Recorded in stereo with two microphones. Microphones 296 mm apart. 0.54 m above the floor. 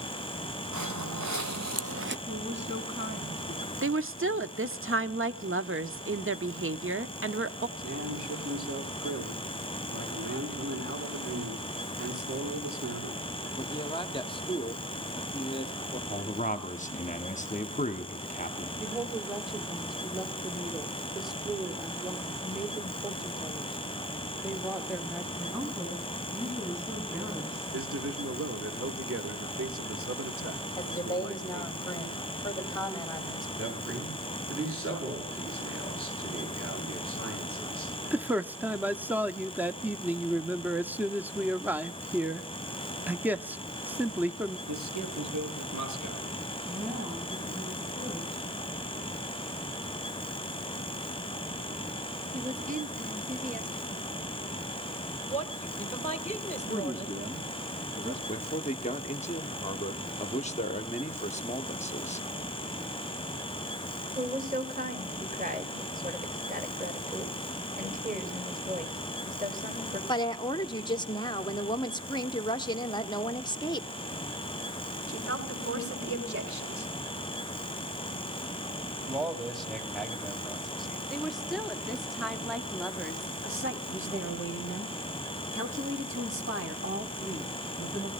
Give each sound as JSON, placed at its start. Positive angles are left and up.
{"t": 0.7, "sound": "footsteps", "side_deg": -75, "distance_m": 1.9}
{"t": 2.3, "sound": "a woman speaking", "side_deg": -35, "distance_m": 4.5}
{"t": 3.8, "sound": "a woman speaking", "side_deg": -45, "distance_m": 0.8}
{"t": 7.8, "sound": "a man speaking", "side_deg": -50, "distance_m": 6.5}
{"t": 13.6, "sound": "a man speaking", "side_deg": 15, "distance_m": 1.0}
{"t": 16.1, "sound": "a man speaking", "side_deg": 25, "distance_m": 1.3}
{"t": 18.8, "sound": "a woman speaking", "side_deg": 0, "distance_m": 1.2}
{"t": 25.4, "sound": "a woman speaking", "side_deg": -20, "distance_m": 5.0}
{"t": 27.7, "sound": "a man speaking", "side_deg": -50, "distance_m": 1.4}
{"t": 30.8, "sound": "a woman speaking", "side_deg": 15, "distance_m": 3.0}
{"t": 33.6, "sound": "a man speaking", "side_deg": -45, "distance_m": 8.5}
{"t": 38.1, "sound": "a man speaking", "side_deg": -5, "distance_m": 0.7}
{"t": 44.7, "sound": "a man speaking", "side_deg": -70, "distance_m": 8.0}
{"t": 46.7, "sound": "a woman speaking", "side_deg": -25, "distance_m": 6.5}
{"t": 52.3, "sound": "a woman speaking", "side_deg": -25, "distance_m": 1.0}
{"t": 55.3, "sound": "a woman speaking", "side_deg": 20, "distance_m": 2.5}
{"t": 56.7, "sound": "a man speaking", "side_deg": -45, "distance_m": 4.5}
{"t": 58.3, "sound": "a man speaking", "side_deg": 25, "distance_m": 1.0}
{"t": 64.2, "sound": "a woman speaking", "side_deg": -30, "distance_m": 3.0}
{"t": 70.1, "sound": "a woman speaking", "side_deg": 15, "distance_m": 1.2}
{"t": 75.1, "sound": "a woman speaking", "side_deg": -50, "distance_m": 7.0}
{"t": 79.1, "sound": "a man speaking", "side_deg": 0, "distance_m": 2.5}
{"t": 81.1, "sound": "a woman speaking", "side_deg": 0, "distance_m": 0.9}
{"t": 83.4, "sound": "a woman speaking", "side_deg": -45, "distance_m": 3.0}